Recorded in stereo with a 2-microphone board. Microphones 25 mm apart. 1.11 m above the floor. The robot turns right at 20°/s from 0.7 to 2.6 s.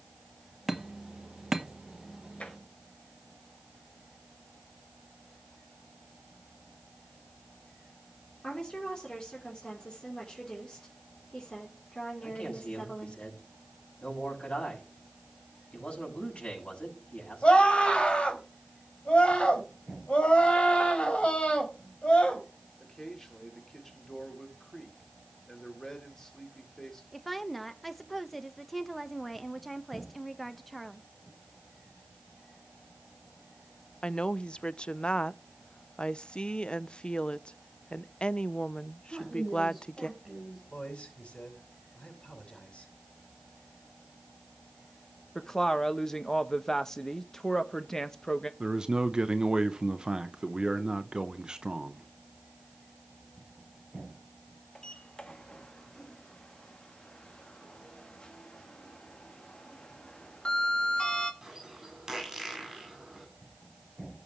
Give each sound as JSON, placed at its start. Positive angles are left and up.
{"t": 0.7, "sound": "hammering", "side_deg": 0, "distance_m": 1.7}
{"t": 2.4, "sound": "tapping", "side_deg": 60, "distance_m": 4.0}
{"t": 8.4, "sound": "a woman speaking", "side_deg": 35, "distance_m": 3.5}
{"t": 12.2, "sound": "a man speaking", "side_deg": 50, "distance_m": 6.5}
{"t": 17.4, "sound": "a scream", "side_deg": 55, "distance_m": 5.0}
{"t": 22.8, "sound": "a man speaking", "side_deg": 20, "distance_m": 4.0}
{"t": 27.1, "sound": "a woman speaking", "side_deg": 10, "distance_m": 1.2}
{"t": 34.0, "sound": "a woman speaking", "side_deg": 45, "distance_m": 0.5}
{"t": 39.1, "sound": "a woman speaking", "side_deg": -15, "distance_m": 9.0}
{"t": 40.7, "sound": "a man speaking", "side_deg": 50, "distance_m": 7.0}
{"t": 45.4, "sound": "a woman speaking", "side_deg": 20, "distance_m": 0.9}
{"t": 48.6, "sound": "a man speaking", "side_deg": -35, "distance_m": 1.0}
{"t": 54.8, "sound": "a sliding door", "side_deg": 45, "distance_m": 1.8}
{"t": 61.4, "sound": "a bird", "side_deg": -20, "distance_m": 8.5}